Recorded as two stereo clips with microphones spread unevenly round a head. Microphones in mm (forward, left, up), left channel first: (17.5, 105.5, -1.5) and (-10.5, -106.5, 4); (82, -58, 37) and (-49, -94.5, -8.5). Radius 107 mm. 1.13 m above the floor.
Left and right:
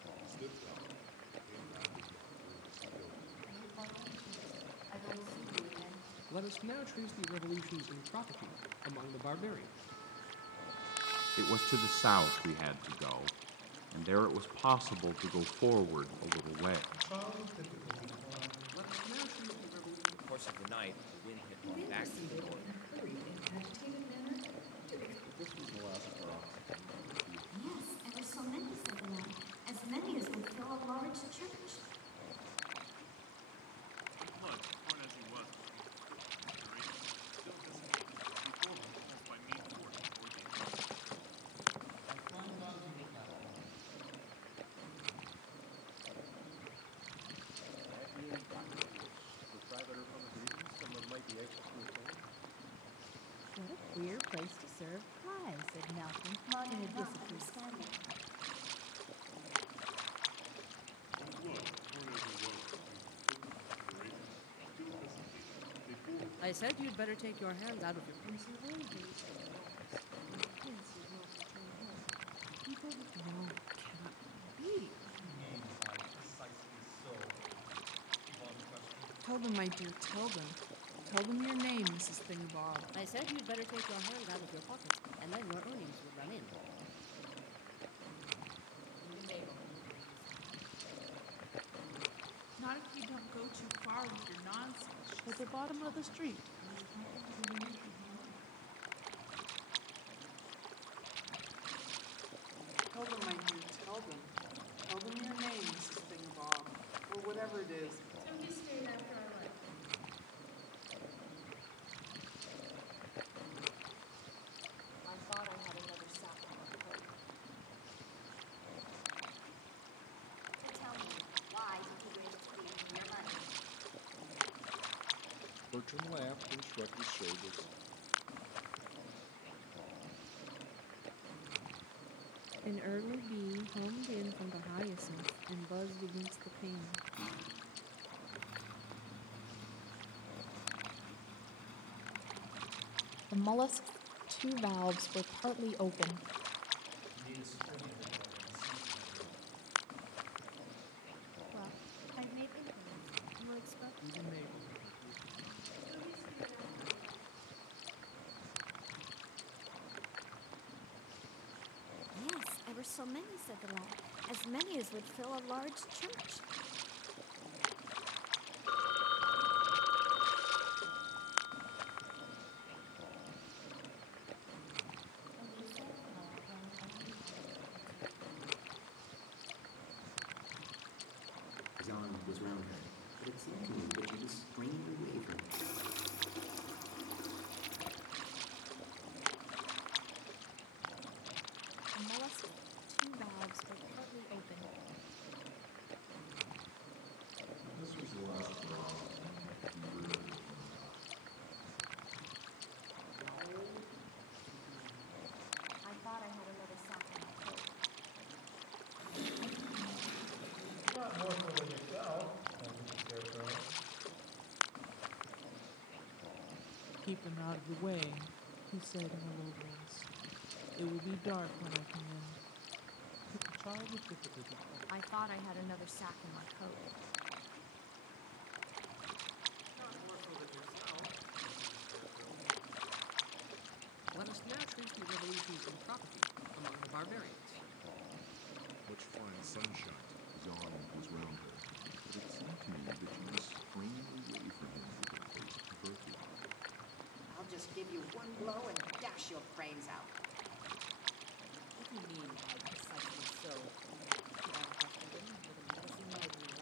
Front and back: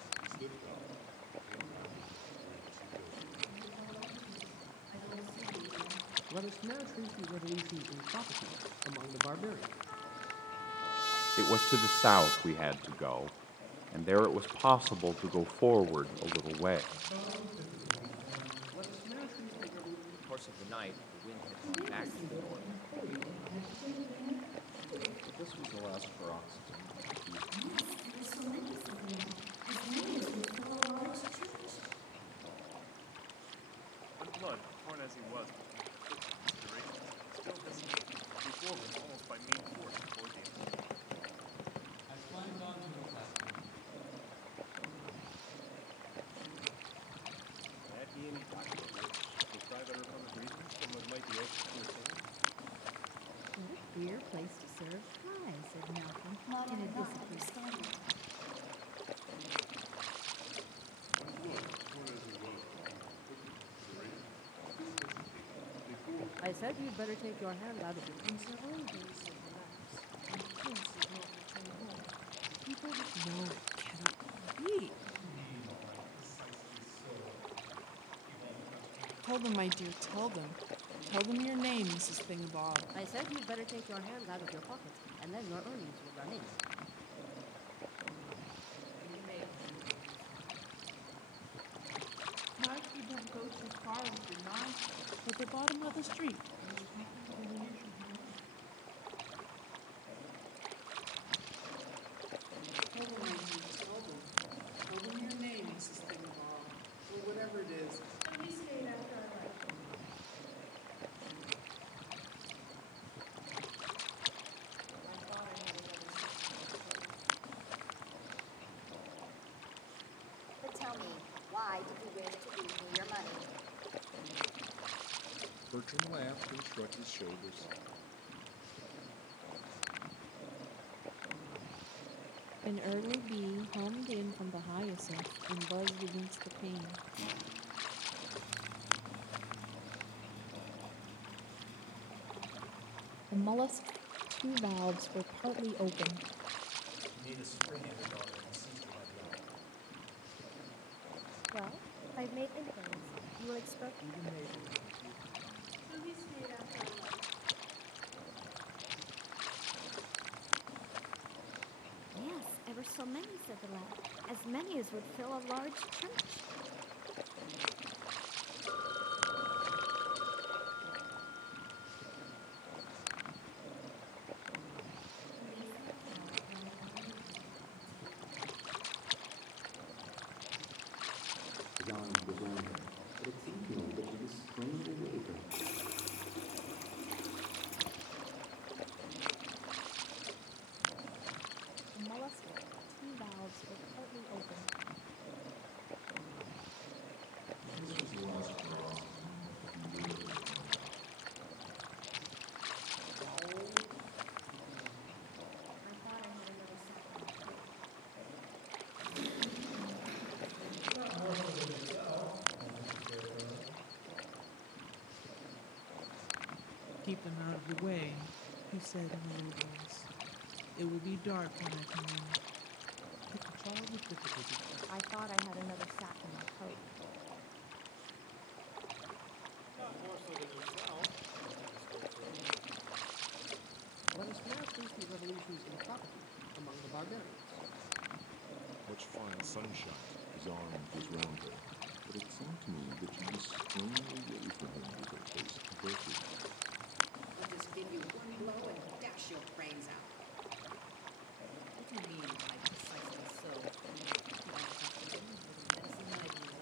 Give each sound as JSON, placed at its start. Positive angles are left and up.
{"t": 0.2, "sound": "a man speaking", "azimuth_deg": -155, "distance_m": 3.0}
{"t": 3.5, "sound": "a woman speaking", "azimuth_deg": 170, "distance_m": 8.0}
{"t": 6.3, "sound": "a man speaking", "azimuth_deg": 135, "distance_m": 1.0}
{"t": 9.9, "sound": "a trumpet", "azimuth_deg": -60, "distance_m": 3.5}
{"t": 11.4, "sound": "a man speaking", "azimuth_deg": -90, "distance_m": 0.5}
{"t": 16.9, "sound": "a man speaking", "azimuth_deg": 170, "distance_m": 6.0}
{"t": 18.7, "sound": "a man speaking", "azimuth_deg": 70, "distance_m": 2.5}
{"t": 20.1, "sound": "a man speaking", "azimuth_deg": 120, "distance_m": 0.7}
{"t": 21.6, "sound": "a woman speaking", "azimuth_deg": 130, "distance_m": 3.5}
{"t": 25.2, "sound": "a man speaking", "azimuth_deg": -40, "distance_m": 1.9}
{"t": 27.5, "sound": "a woman speaking", "azimuth_deg": 175, "distance_m": 9.5}
{"t": 34.2, "sound": "a man speaking", "azimuth_deg": -100, "distance_m": 1.9}
{"t": 40.6, "sound": "a squeak", "azimuth_deg": -15, "distance_m": 0.6}
{"t": 42.1, "sound": "a man speaking", "azimuth_deg": -30, "distance_m": 7.0}
{"t": 47.9, "sound": "a man speaking", "azimuth_deg": -30, "distance_m": 2.0}
{"t": 53.6, "sound": "a woman speaking", "azimuth_deg": 175, "distance_m": 0.5}
{"t": 56.5, "sound": "a woman speaking", "azimuth_deg": -20, "distance_m": 3.0}
{"t": 61.2, "sound": "a man speaking", "azimuth_deg": 40, "distance_m": 2.5}
{"t": 66.4, "sound": "a woman speaking", "azimuth_deg": 125, "distance_m": 0.6}
{"t": 68.2, "sound": "a woman speaking", "azimuth_deg": -40, "distance_m": 2.0}
{"t": 73.2, "sound": "a woman speaking", "azimuth_deg": -75, "distance_m": 0.7}
{"t": 75.0, "sound": "a man speaking", "azimuth_deg": 180, "distance_m": 5.5}
{"t": 79.2, "sound": "a woman speaking", "azimuth_deg": -145, "distance_m": 0.9}
{"t": 82.9, "sound": "a woman speaking", "azimuth_deg": 125, "distance_m": 0.9}
{"t": 89.0, "sound": "a woman speaking", "azimuth_deg": 150, "distance_m": 4.5}
{"t": 92.6, "sound": "a woman speaking", "azimuth_deg": 115, "distance_m": 2.5}
{"t": 95.3, "sound": "a woman speaking", "azimuth_deg": -10, "distance_m": 0.5}
{"t": 96.6, "sound": "a man speaking", "azimuth_deg": -150, "distance_m": 8.5}
{"t": 102.9, "sound": "a woman speaking", "azimuth_deg": 180, "distance_m": 3.0}
{"t": 108.2, "sound": "a woman speaking", "azimuth_deg": 45, "distance_m": 5.0}
{"t": 115.0, "sound": "a woman speaking", "azimuth_deg": 150, "distance_m": 2.5}
{"t": 120.6, "sound": "a woman speaking", "azimuth_deg": -95, "distance_m": 3.5}
{"t": 125.7, "sound": "a man speaking", "azimuth_deg": 20, "distance_m": 0.8}
{"t": 132.7, "sound": "a woman speaking", "azimuth_deg": -145, "distance_m": 0.8}
{"t": 137.1, "sound": "a rattle", "azimuth_deg": 0, "distance_m": 5.5}
{"t": 143.3, "sound": "a woman speaking", "azimuth_deg": 150, "distance_m": 0.5}
{"t": 147.1, "sound": "a man speaking", "azimuth_deg": -60, "distance_m": 6.0}
{"t": 151.5, "sound": "a woman speaking", "azimuth_deg": -95, "distance_m": 1.1}
{"t": 154.0, "sound": "a woman speaking", "azimuth_deg": 105, "distance_m": 1.1}
{"t": 155.8, "sound": "a woman speaking", "azimuth_deg": -80, "distance_m": 3.5}
{"t": 162.1, "sound": "a woman speaking", "azimuth_deg": 170, "distance_m": 0.7}
{"t": 168.7, "sound": "a phone ringing", "azimuth_deg": 85, "distance_m": 0.6}
{"t": 175.4, "sound": "a woman speaking", "azimuth_deg": -165, "distance_m": 6.5}
{"t": 181.8, "sound": "a man speaking", "azimuth_deg": 115, "distance_m": 3.0}
{"t": 185.5, "sound": "a running tap", "azimuth_deg": 10, "distance_m": 0.6}
{"t": 191.9, "sound": "a woman speaking", "azimuth_deg": 100, "distance_m": 0.6}
{"t": 197.6, "sound": "a man speaking", "azimuth_deg": -150, "distance_m": 9.5}
{"t": 203.2, "sound": "a woman speaking", "azimuth_deg": -135, "distance_m": 2.5}
{"t": 205.8, "sound": "a woman speaking", "azimuth_deg": 160, "distance_m": 2.0}
{"t": 209.0, "sound": "typing on a keyboard", "azimuth_deg": 145, "distance_m": 7.5}
{"t": 210.8, "sound": "a man speaking", "azimuth_deg": 180, "distance_m": 4.5}
{"t": 217.0, "sound": "a woman speaking", "azimuth_deg": 15, "distance_m": 0.9}
{"t": 223.5, "sound": "a man speaking", "azimuth_deg": -10, "distance_m": 0.8}
{"t": 224.9, "sound": "a woman speaking", "azimuth_deg": 105, "distance_m": 0.9}
{"t": 229.7, "sound": "a man speaking", "azimuth_deg": -120, "distance_m": 3.0}
{"t": 234.1, "sound": "a man speaking", "azimuth_deg": 85, "distance_m": 1.1}
{"t": 238.9, "sound": "a man speaking", "azimuth_deg": -140, "distance_m": 0.9}
{"t": 240.3, "sound": "a man speaking", "azimuth_deg": -115, "distance_m": 1.0}
{"t": 247.3, "sound": "a man speaking", "azimuth_deg": 175, "distance_m": 3.0}
{"t": 251.8, "sound": "a man speaking", "azimuth_deg": -165, "distance_m": 1.4}